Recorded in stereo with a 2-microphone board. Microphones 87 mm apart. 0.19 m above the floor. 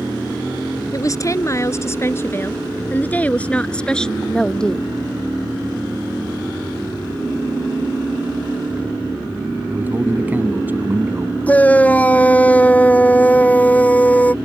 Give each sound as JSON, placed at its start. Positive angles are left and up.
{"t": 0.9, "sound": "a woman speaking", "side_deg": 40}
{"t": 4.2, "sound": "a woman speaking", "side_deg": 10}
{"t": 9.7, "sound": "a man speaking", "side_deg": -20}
{"t": 11.5, "sound": "a shout", "side_deg": 15}